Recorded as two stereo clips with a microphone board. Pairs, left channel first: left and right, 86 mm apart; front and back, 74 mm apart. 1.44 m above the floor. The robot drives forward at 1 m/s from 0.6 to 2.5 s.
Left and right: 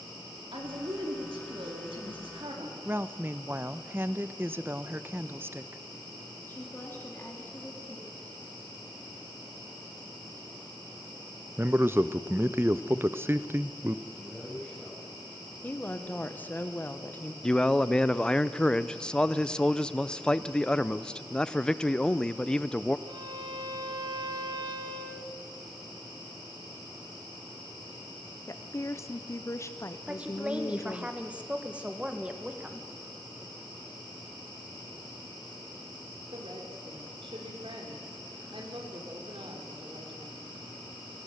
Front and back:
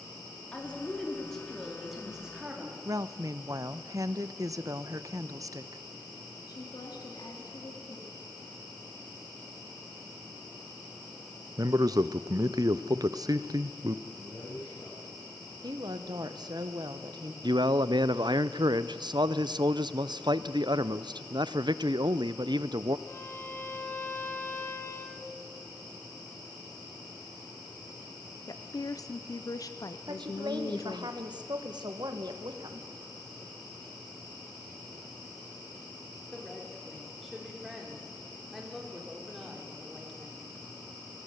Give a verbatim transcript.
I was alluding particularly to Missus Carbuncle. Ralph, meanwhile, handed Isabel her candlestick. She flushed and agitated too. Members of the Committee of Public Safety will... He loved art so well that he... Buell, a man of iron courage, saw that his soldiers must fight to the uttermost, not for victory only, but even to war... That fierce and feverish fight... But you blame me for having spoken so warmly of Wickham. The Reds should be friends. I look with open eyes.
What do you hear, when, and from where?
0.5 s a woman speaking: 75° right, 3.5 m; by 2.9 s 105° right, 3.5 m
2.9 s a woman speaking: 150° right, 0.7 m
6.5 s a woman speaking: 25° left, 3.5 m
11.6 s a man speaking: 155° right, 0.6 m
14.1 s a man speaking: 15° left, 9.5 m
15.6 s a woman speaking: 160° left, 1.2 m
17.4 s a man speaking: 170° left, 0.5 m
23.1 s a violin: 55° right, 1.8 m
28.5 s a woman speaking: 35° left, 0.7 m
30.1 s a woman speaking: 165° right, 1.4 m
36.3 s a woman speaking: 95° right, 3.5 m